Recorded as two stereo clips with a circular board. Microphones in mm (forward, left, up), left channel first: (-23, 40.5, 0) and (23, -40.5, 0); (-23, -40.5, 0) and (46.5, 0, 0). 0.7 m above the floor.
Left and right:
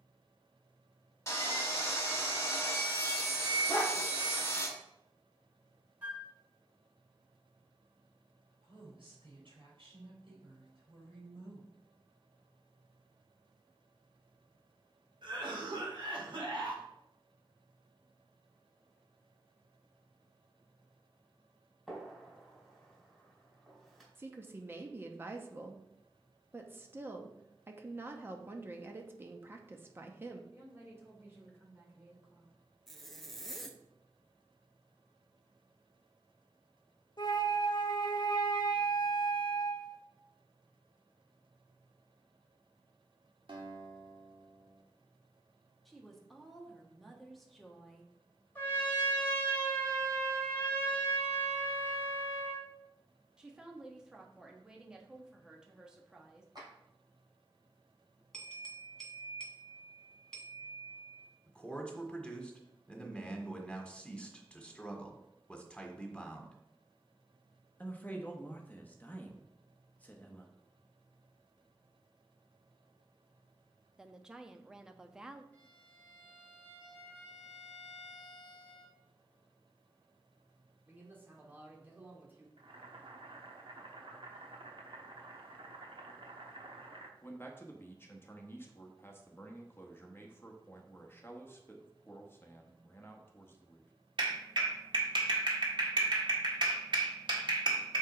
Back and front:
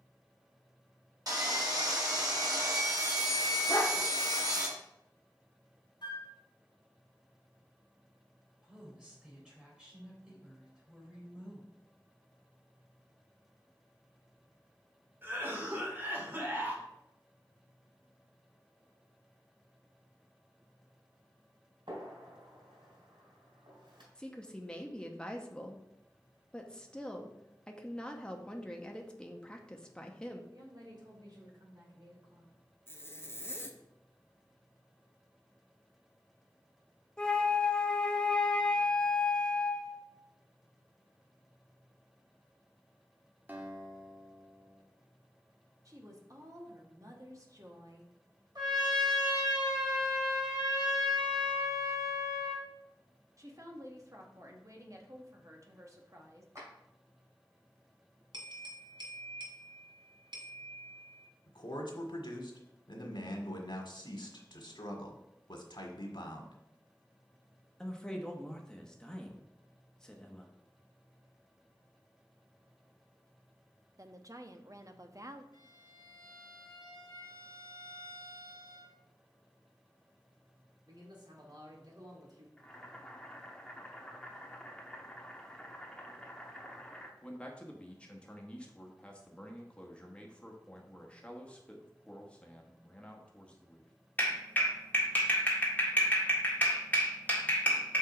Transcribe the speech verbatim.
Suppose the attraction of the earth were removed. Secrecy may be advisable, but still, I could not help wondering at its being practiced by him. The young lady told me she would come back at eight o'clock. She was all her mother's joy. She found Lady Throckmorton waiting at home for her, to her surprise. The cords were produced, and the man who had now ceased to struggle was tightly bound. I'm afraid old Martha is dying, said Emma. Then the giant ran up a valley. Begin the salad and dig along with you. Went back to the beach and turning eastward past the burning enclosure made for a point where a shallow spit of coral sand ran out towards the reef.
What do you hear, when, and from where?
1.3 s sawing: 65° left, 2.5 m
3.7 s a dog barking: 20° right, 4 m
6.0 s a flute: 135° right, 1.6 m
8.6 s a woman speaking: 45° right, 4 m
15.2 s a cough: 35° right, 2 m
21.9 s a gunshot: 30° left, 2.5 m
24.1 s a woman speaking: 85° right, 0.8 m
30.5 s a woman speaking: straight ahead, 2.5 m
32.9 s a zipper: 155° right, 0.7 m
37.2 s a flute: 135° left, 0.6 m
43.5 s a guitar: 35° right, 1.1 m
45.9 s a woman speaking: 30° left, 1.3 m
48.5 s a trumpet: 50° left, 2.0 m
53.4 s a woman speaking: 15° left, 1.1 m
56.5 s a clap: 20° right, 3.5 m
58.3 s a bell: 35° left, 2 m
61.5 s a man speaking: 160° right, 1.5 m
67.8 s a man speaking: 145° left, 0.8 m
74.0 s a woman speaking: 20° left, 0.6 m
75.5 s a violin: 165° right, 1.6 m
80.9 s a man speaking: 5° left, 1.6 m
82.6 s boiling: 70° right, 0.9 m
87.2 s a man speaking: 150° left, 1.0 m
94.2 s a clap: 85° right, 1.6 m